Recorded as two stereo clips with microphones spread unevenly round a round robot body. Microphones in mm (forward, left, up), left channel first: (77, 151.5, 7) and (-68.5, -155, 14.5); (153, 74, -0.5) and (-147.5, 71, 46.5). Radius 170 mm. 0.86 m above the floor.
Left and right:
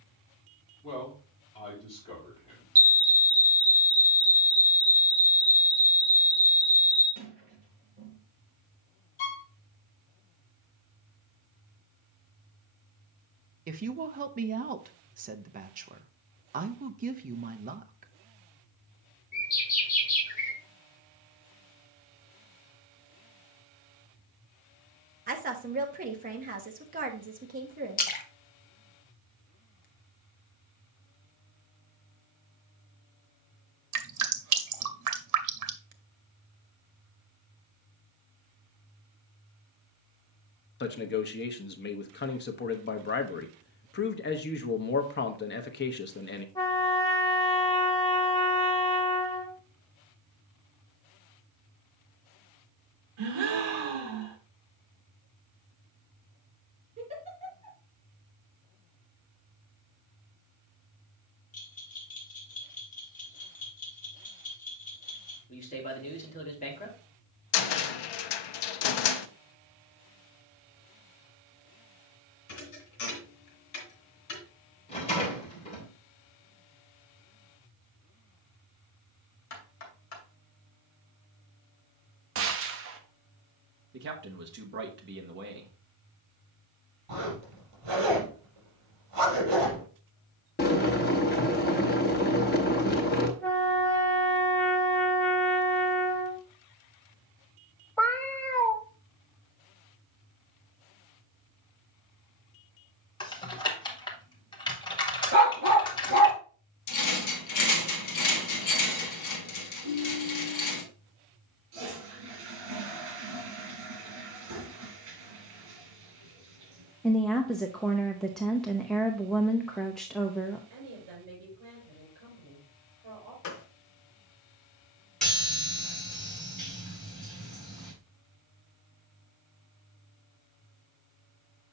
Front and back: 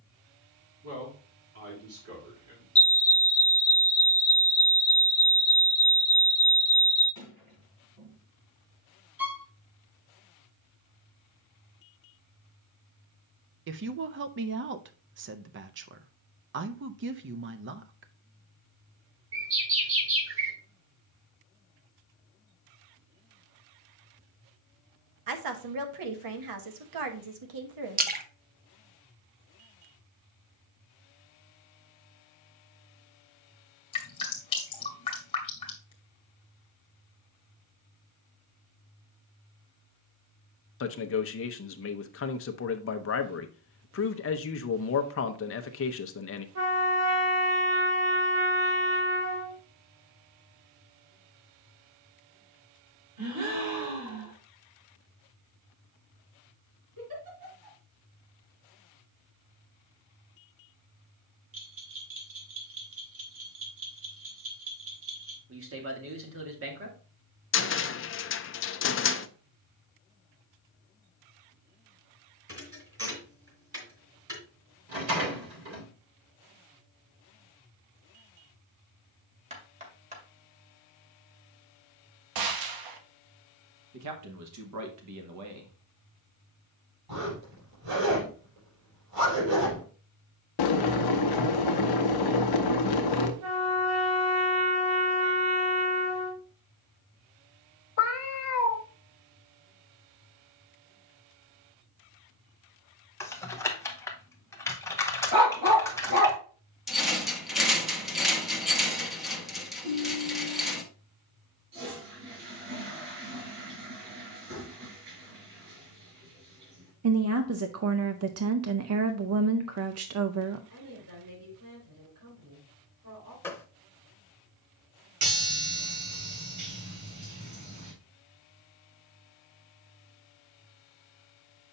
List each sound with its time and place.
0.8 s a man speaking: 140° left, 4 m
2.8 s a fire alarm: 70° right, 1.8 m
7.2 s a sliding door: straight behind, 4.5 m
9.2 s a violin: 95° left, 1.4 m
13.7 s a woman speaking: 155° right, 0.5 m
19.3 s a bird: 135° left, 1.7 m
25.3 s a woman speaking: straight behind, 1.2 m
28.0 s a splash: 120° left, 0.8 m
33.9 s dripping: 75° right, 0.9 m
40.8 s a man speaking: 15° left, 0.8 m
46.5 s a trumpet: 145° left, 4 m
53.2 s a gasp: 135° right, 1.7 m
57.0 s a giggle: 175° left, 3 m
61.5 s a bell: 135° left, 1.5 m
65.5 s a man speaking: 135° left, 2.5 m
67.5 s a cupboard door: 50° left, 0.6 m
72.5 s a thud: 105° left, 3 m
74.9 s a rattle: 135° left, 3.5 m
79.5 s knocking: 110° left, 2.5 m
82.3 s a gunshot: 165° right, 1.1 m
83.9 s a man speaking: 165° right, 1.2 m
87.1 s a zipper: 150° right, 5 m
90.6 s boiling: straight ahead, 0.7 m
93.4 s a trumpet: 150° left, 4 m
98.0 s a cat meowing: 20° right, 0.7 m
103.2 s typing on a keyboard: 20° left, 1.0 m
105.3 s a dog barking: 175° right, 5 m
106.9 s a rattle: 85° left, 1.4 m
109.8 s a ringtone: 150° right, 4.5 m
111.7 s a toilet flushing: 140° right, 4 m
117.0 s a woman speaking: 150° left, 0.5 m
120.7 s a woman speaking: 140° right, 5 m
123.4 s a gunshot: 90° left, 0.8 m
125.2 s a chime: 155° left, 3.5 m